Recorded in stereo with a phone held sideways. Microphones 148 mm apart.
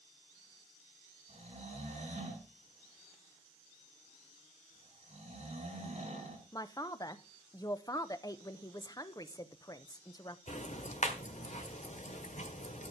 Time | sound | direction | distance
1.3 | snoring | 50° right (ahead or behind) | 4.5 m
6.5 | a man speaking | 25° left (ahead or behind) | 0.8 m
10.5 | ticking | 55° left (ahead or behind) | 1.4 m